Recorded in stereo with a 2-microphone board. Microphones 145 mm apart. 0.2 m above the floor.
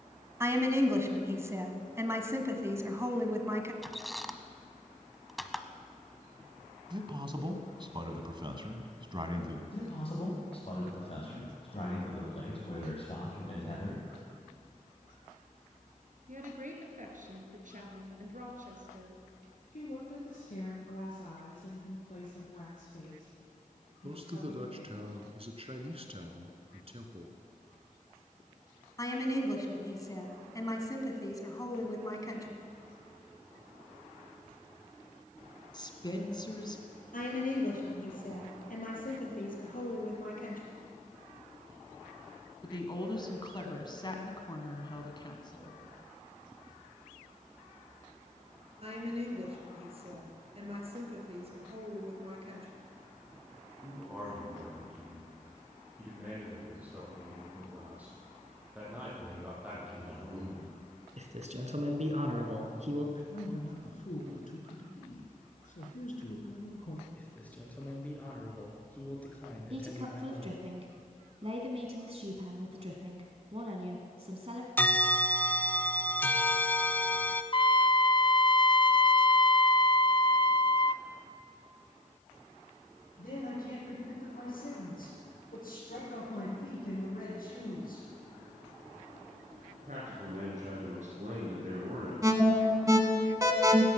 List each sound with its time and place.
0.4 s a woman speaking: 20° right (ahead or behind), 1.3 m
3.8 s a squeak: centre (ahead or behind), 0.7 m
6.9 s a man speaking: 35° right (ahead or behind), 1.5 m
9.7 s a man speaking: 40° left (ahead or behind), 6 m
16.3 s a woman speaking: 65° right (ahead or behind), 3 m
19.7 s a woman speaking: 65° left (ahead or behind), 3.5 m
24.0 s a man speaking: 45° right (ahead or behind), 1.9 m
29.0 s a woman speaking: 25° left (ahead or behind), 2 m
35.7 s a woman speaking: 30° left (ahead or behind), 1.7 m
37.1 s a woman speaking: 75° left (ahead or behind), 4 m
42.6 s a woman speaking: 30° left (ahead or behind), 2.0 m
48.8 s a woman speaking: 45° right (ahead or behind), 3.5 m
53.8 s a man speaking: 10° right (ahead or behind), 6.5 m
59.7 s a man speaking: 35° right (ahead or behind), 4.5 m
61.2 s a man speaking: 55° right (ahead or behind), 2 m
63.1 s a man speaking: 60° left (ahead or behind), 3 m
67.2 s a man speaking: 10° left (ahead or behind), 3 m
69.7 s a woman speaking: 45° right (ahead or behind), 1.4 m
74.8 s a bell: 15° left (ahead or behind), 0.7 m
77.5 s a trumpet: 40° left (ahead or behind), 0.6 m
83.2 s a man speaking: 80° left, 7 m
89.8 s a man speaking: 65° right (ahead or behind), 3.5 m
92.2 s an alarm: 25° right (ahead or behind), 1.4 m